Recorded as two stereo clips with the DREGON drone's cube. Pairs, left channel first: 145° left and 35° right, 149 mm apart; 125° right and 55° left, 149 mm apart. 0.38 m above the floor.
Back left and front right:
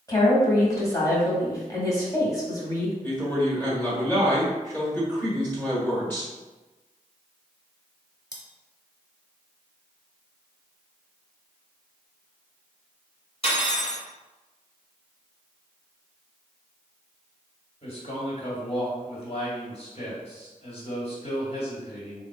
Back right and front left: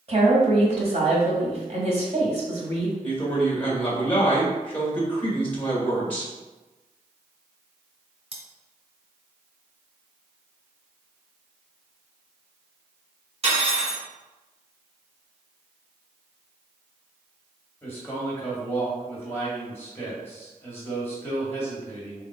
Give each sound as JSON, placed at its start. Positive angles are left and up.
{"t": 0.1, "sound": "a woman speaking", "azimuth_deg": 85, "distance_m": 1.7}
{"t": 3.0, "sound": "a man speaking", "azimuth_deg": -170, "distance_m": 1.5}
{"t": 8.3, "sound": "cutlery clinking", "azimuth_deg": 20, "distance_m": 0.8}
{"t": 13.4, "sound": "cutlery clinking", "azimuth_deg": 100, "distance_m": 1.8}
{"t": 17.8, "sound": "a man speaking", "azimuth_deg": 165, "distance_m": 1.8}